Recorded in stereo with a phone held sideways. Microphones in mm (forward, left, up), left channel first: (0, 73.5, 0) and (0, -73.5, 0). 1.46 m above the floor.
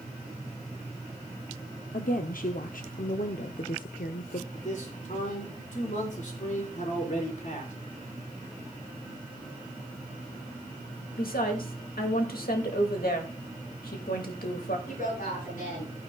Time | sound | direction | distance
1.9 | a woman speaking | 70° left (ahead or behind) | 0.7 m
4.5 | a man speaking | 60° left (ahead or behind) | 4.5 m
11.2 | a woman speaking | 90° left | 2 m
14.9 | a woman speaking | 70° left (ahead or behind) | 9.5 m